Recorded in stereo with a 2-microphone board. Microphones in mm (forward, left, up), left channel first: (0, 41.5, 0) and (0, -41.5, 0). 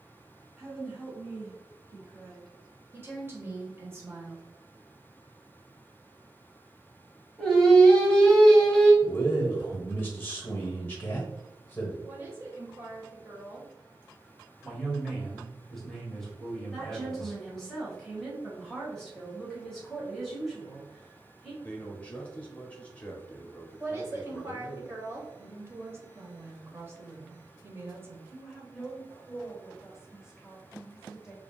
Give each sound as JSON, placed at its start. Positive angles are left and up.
{"t": 0.6, "sound": "a woman speaking", "side_deg": 0, "distance_m": 1.9}
{"t": 2.9, "sound": "a woman speaking", "side_deg": -30, "distance_m": 1.1}
{"t": 7.4, "sound": "singing", "side_deg": 10, "distance_m": 1.2}
{"t": 9.0, "sound": "a man speaking", "side_deg": 25, "distance_m": 1.3}
{"t": 12.1, "sound": "a woman speaking", "side_deg": -30, "distance_m": 1.4}
{"t": 14.6, "sound": "a man speaking", "side_deg": 5, "distance_m": 1.4}
{"t": 16.7, "sound": "a woman speaking", "side_deg": 5, "distance_m": 1.4}
{"t": 21.6, "sound": "a man speaking", "side_deg": 15, "distance_m": 0.9}
{"t": 23.8, "sound": "a woman speaking", "side_deg": -35, "distance_m": 1.2}
{"t": 25.4, "sound": "a woman speaking", "side_deg": -30, "distance_m": 0.9}
{"t": 28.3, "sound": "a woman speaking", "side_deg": -10, "distance_m": 1.4}